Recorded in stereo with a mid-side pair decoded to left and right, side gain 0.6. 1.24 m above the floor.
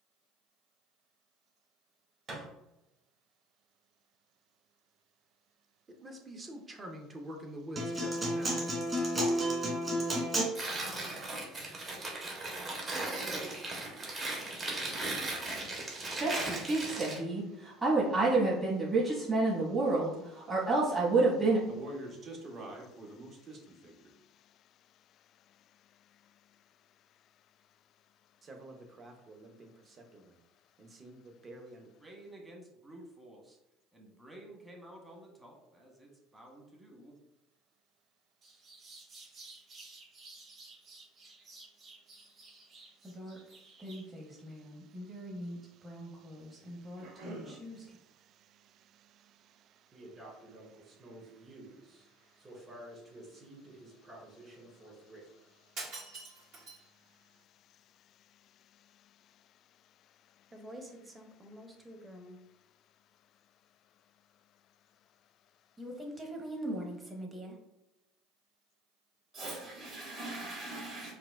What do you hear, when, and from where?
2.3 s a thud: 40° right, 1.6 m
5.9 s a man speaking: 25° right, 0.6 m
7.8 s a guitar: 20° right, 1.2 m
10.6 s tearing paper: 35° right, 1.0 m
16.2 s a woman speaking: 30° right, 1.3 m
21.7 s a man speaking: 45° right, 1.0 m
28.4 s a man speaking: 35° right, 0.7 m
32.0 s a man speaking: 15° right, 1.0 m
38.4 s a bird: 45° right, 1.7 m
43.0 s a woman speaking: 15° right, 0.9 m
47.0 s a cough: 55° right, 2.0 m
49.9 s a man speaking: 30° right, 1.6 m
55.8 s breaking glass: 70° right, 1.8 m
60.5 s a woman speaking: 15° right, 0.8 m
65.8 s a woman speaking: 20° right, 0.9 m
69.3 s a toilet flushing: 50° right, 1.8 m